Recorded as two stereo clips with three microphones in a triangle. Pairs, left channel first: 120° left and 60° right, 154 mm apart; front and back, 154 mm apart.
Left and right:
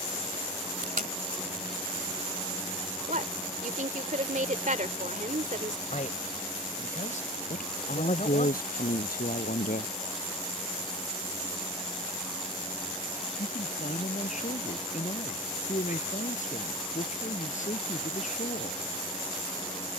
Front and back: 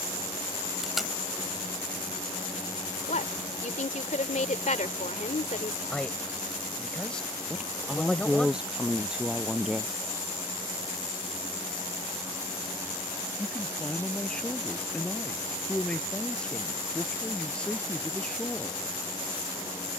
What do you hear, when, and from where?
0.8 s tape being pulled: 90° right
3.1 s a woman speaking: 30° right
5.9 s a man speaking: 85° left
7.5 s a woman speaking: 95° left
13.4 s a man speaking: 85° left